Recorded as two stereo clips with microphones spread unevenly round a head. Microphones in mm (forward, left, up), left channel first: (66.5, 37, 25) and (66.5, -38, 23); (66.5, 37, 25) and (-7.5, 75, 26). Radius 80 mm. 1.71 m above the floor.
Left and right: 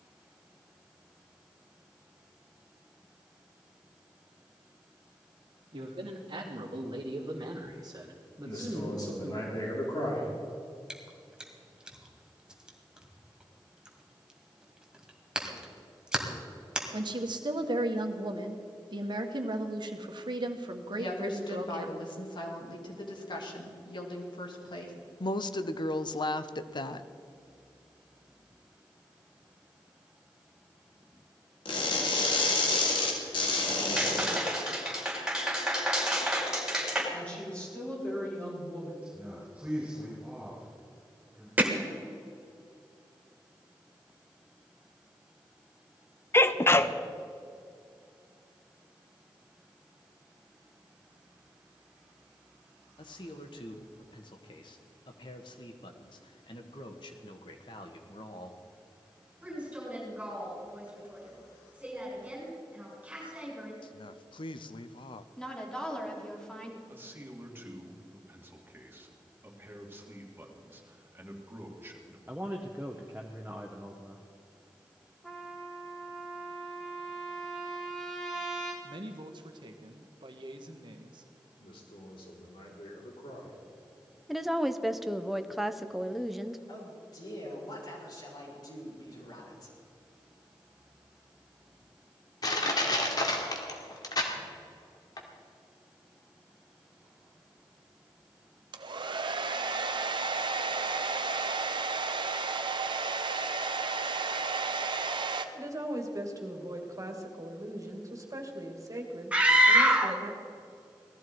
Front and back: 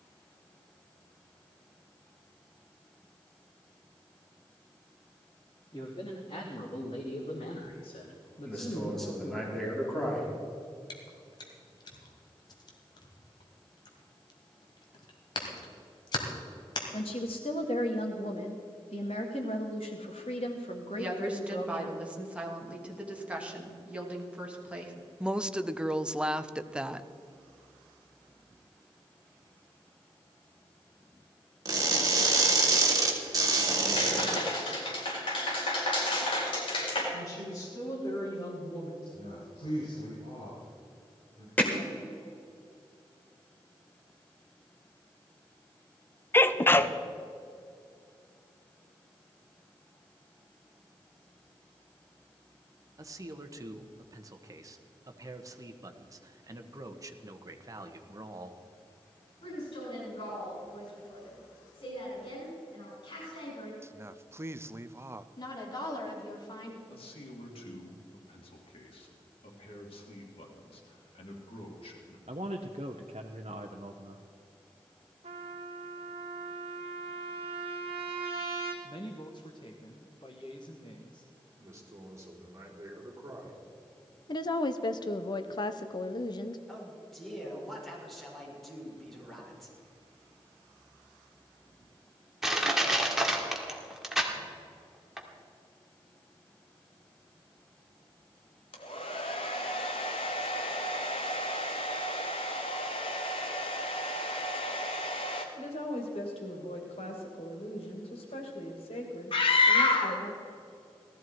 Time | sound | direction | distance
5.7 | a man speaking | 90° right | 1.8 m
8.4 | a man speaking | 60° left | 4 m
10.9 | chewing | 10° right | 2.5 m
16.9 | a woman speaking | 75° right | 1.6 m
21.0 | a woman speaking | 75° left | 3 m
25.2 | a woman speaking | 75° left | 0.8 m
31.6 | crushing | 110° left | 2.5 m
34.0 | a clap | 10° right | 5.5 m
37.1 | a woman speaking | 15° left | 6.5 m
39.0 | a man speaking | 20° right | 6.5 m
41.6 | hammering | 75° right | 1.4 m
46.3 | a sneeze | 35° left | 1.0 m
53.0 | a man speaking | 110° left | 1.3 m
59.4 | a woman speaking | 15° right | 7.5 m
63.8 | a man speaking | 90° left | 0.8 m
65.4 | a woman speaking | 10° left | 3.5 m
66.9 | a man speaking | 30° right | 3 m
72.3 | a man speaking | 170° right | 0.7 m
75.2 | a trumpet | 175° left | 1.4 m
78.8 | a man speaking | 90° right | 1.4 m
81.6 | a man speaking | 95° left | 4 m
84.3 | a woman speaking | straight ahead | 0.8 m
86.7 | a man speaking | 60° left | 6.5 m
92.4 | crushing | 70° left | 2.5 m
98.7 | a hair dryer | 80° right | 1.0 m
105.5 | a woman speaking | 45° right | 2.5 m
109.3 | a scream | 15° right | 1.3 m